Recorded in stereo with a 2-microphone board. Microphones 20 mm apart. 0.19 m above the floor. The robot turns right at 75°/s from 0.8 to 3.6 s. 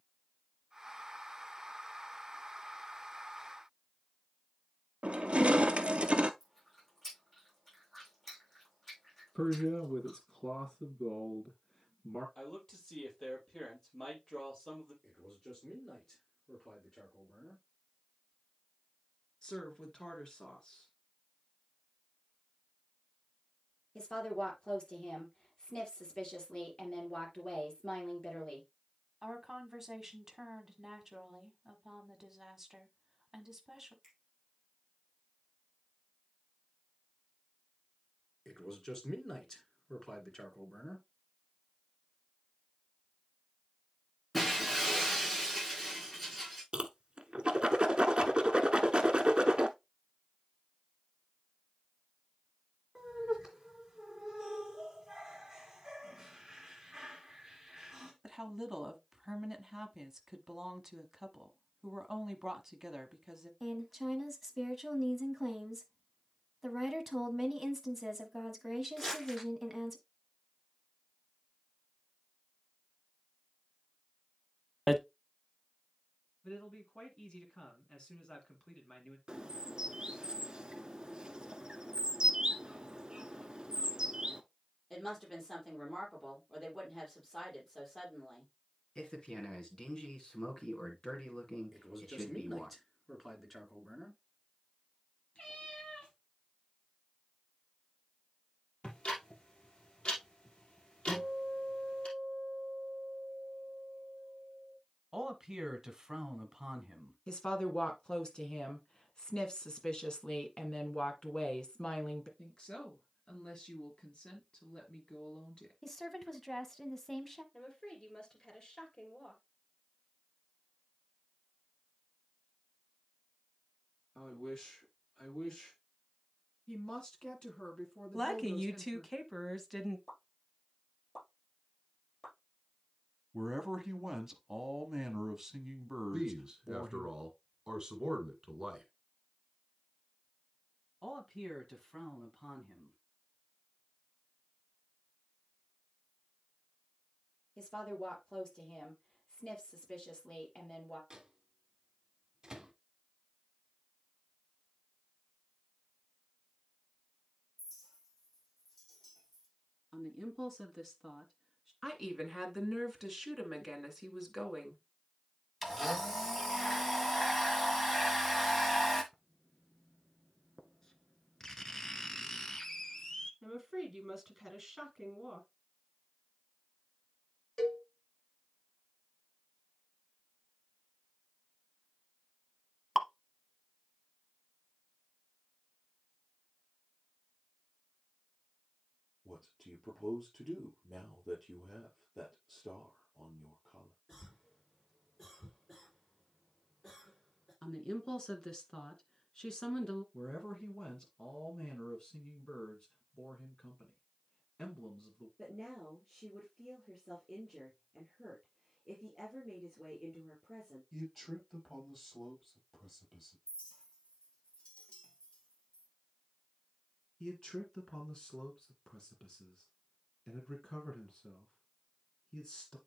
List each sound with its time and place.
5.0 s crushing: 80° right, 0.6 m
6.4 s chewing: 20° left (ahead or behind), 6.5 m
9.3 s a man speaking: 25° left (ahead or behind), 2.5 m
12.3 s a man speaking: 35° left (ahead or behind), 5 m
15.0 s a man speaking: 20° left (ahead or behind), 4 m
19.4 s a woman speaking: 35° left (ahead or behind), 2.5 m
23.9 s a woman speaking: 50° left (ahead or behind), 3.5 m
29.2 s a woman speaking: 15° right (ahead or behind), 1.4 m
34.0 s a finger snap: 20° left (ahead or behind), 4 m
38.5 s a man speaking: 25° left (ahead or behind), 2.5 m
44.3 s breaking glass: 5° left (ahead or behind), 6 m
46.7 s a whoosh: 55° right (ahead or behind), 0.9 m
53.0 s laughter: centre (ahead or behind), 2 m
58.2 s a woman speaking: 10° right (ahead or behind), 1.1 m
63.6 s a woman speaking: centre (ahead or behind), 1.3 m
69.0 s crumpling: 30° left (ahead or behind), 6 m
74.9 s hammering: 10° left (ahead or behind), 0.6 m
76.4 s a man speaking: 50° left (ahead or behind), 2.5 m
79.3 s a bird: 45° right (ahead or behind), 0.8 m
84.9 s a woman speaking: 20° left (ahead or behind), 5.5 m
89.0 s a man speaking: 45° left (ahead or behind), 2 m
91.7 s a man speaking: 15° left (ahead or behind), 2.5 m
95.3 s a cat meowing: 65° left (ahead or behind), 3 m
98.8 s ticking: 55° left (ahead or behind), 3 m
101.1 s a guitar: 10° left (ahead or behind), 2.5 m
105.1 s a man speaking: 25° right (ahead or behind), 1.5 m
107.3 s a woman speaking: 50° left (ahead or behind), 1.7 m
112.4 s a woman speaking: 55° left (ahead or behind), 3.5 m
115.8 s a woman speaking: 15° left (ahead or behind), 1.0 m
117.5 s a woman speaking: 40° left (ahead or behind), 3 m
124.2 s a man speaking: 40° left (ahead or behind), 4 m
126.7 s a woman speaking: 50° left (ahead or behind), 2 m
128.1 s a woman speaking: 15° left (ahead or behind), 1.0 m
130.1 s a pop: 30° left (ahead or behind), 6 m
133.3 s a man speaking: 20° right (ahead or behind), 1.0 m
136.1 s a man speaking: 30° right (ahead or behind), 2 m
141.0 s a man speaking: 20° left (ahead or behind), 1.5 m
147.6 s a woman speaking: 45° left (ahead or behind), 3.5 m
151.1 s a microwave: 25° right (ahead or behind), 1.1 m
157.6 s a clink: 20° left (ahead or behind), 4.5 m
159.9 s a woman speaking: 5° left (ahead or behind), 1.8 m
161.8 s a woman speaking: centre (ahead or behind), 2 m
165.6 s a blender: 15° left (ahead or behind), 1.6 m
169.1 s writing: 25° left (ahead or behind), 0.9 m
173.4 s a woman speaking: 5° right (ahead or behind), 3 m
177.6 s a cowbell: 20° left (ahead or behind), 1.2 m
182.9 s dripping: 5° right (ahead or behind), 0.6 m
189.2 s a man speaking: 5° left (ahead or behind), 6.5 m
194.1 s a cough: 20° left (ahead or behind), 4.5 m
197.6 s a woman speaking: 40° left (ahead or behind), 2.0 m
200.1 s a man speaking: 45° left (ahead or behind), 1.9 m
205.4 s a woman speaking: centre (ahead or behind), 5 m
210.9 s a man speaking: 10° left (ahead or behind), 6 m
213.5 s a clink: 50° left (ahead or behind), 2 m
217.2 s a man speaking: 45° left (ahead or behind), 1.8 m